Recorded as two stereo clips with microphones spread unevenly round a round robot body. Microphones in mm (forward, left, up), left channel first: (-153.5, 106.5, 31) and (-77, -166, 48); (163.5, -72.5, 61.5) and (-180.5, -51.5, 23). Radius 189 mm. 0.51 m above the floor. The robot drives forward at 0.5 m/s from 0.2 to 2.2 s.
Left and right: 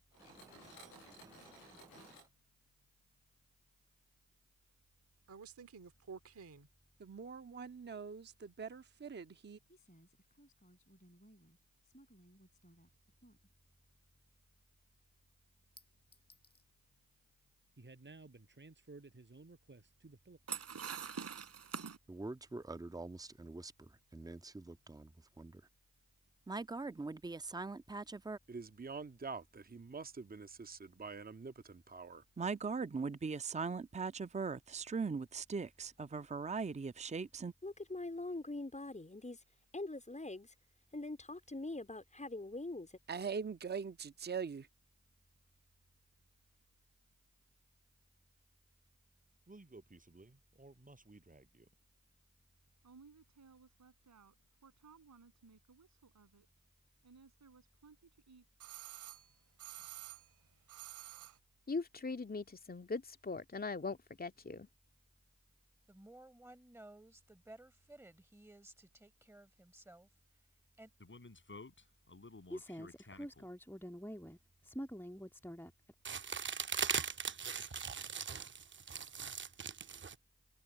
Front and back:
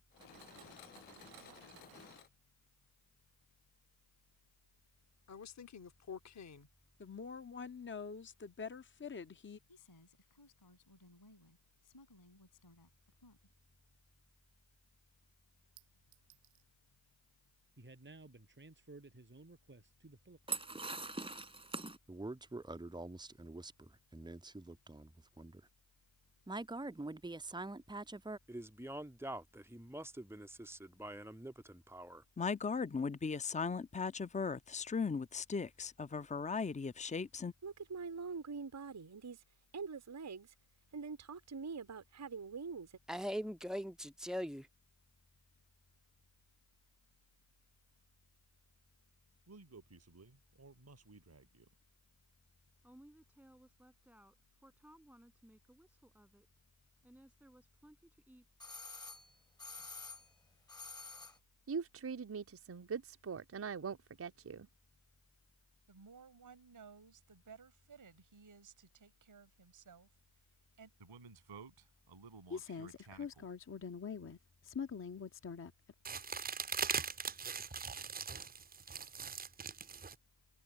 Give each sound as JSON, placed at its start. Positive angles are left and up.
{"t": 5.3, "sound": "a woman speaking", "azimuth_deg": -40}
{"t": 7.0, "sound": "a woman speaking", "azimuth_deg": -45}
{"t": 9.7, "sound": "a woman speaking", "azimuth_deg": 35}
{"t": 15.8, "sound": "a clink", "azimuth_deg": 160}
{"t": 17.8, "sound": "a man speaking", "azimuth_deg": -125}
{"t": 20.5, "sound": "dishes clattering", "azimuth_deg": -110}
{"t": 22.1, "sound": "a man speaking", "azimuth_deg": -145}
{"t": 26.5, "sound": "a woman speaking", "azimuth_deg": -140}
{"t": 28.5, "sound": "a man speaking", "azimuth_deg": -115}
{"t": 32.4, "sound": "a woman speaking", "azimuth_deg": -55}
{"t": 37.6, "sound": "a woman speaking", "azimuth_deg": 160}
{"t": 43.1, "sound": "a man speaking", "azimuth_deg": -105}
{"t": 49.5, "sound": "a man speaking", "azimuth_deg": -135}
{"t": 52.8, "sound": "a woman speaking", "azimuth_deg": -100}
{"t": 58.6, "sound": "a doorbell", "azimuth_deg": -85}
{"t": 61.7, "sound": "a woman speaking", "azimuth_deg": 150}
{"t": 65.9, "sound": "a woman speaking", "azimuth_deg": -155}
{"t": 71.0, "sound": "a man speaking", "azimuth_deg": 155}
{"t": 72.5, "sound": "a woman speaking", "azimuth_deg": 30}
{"t": 76.0, "sound": "a crack", "azimuth_deg": -125}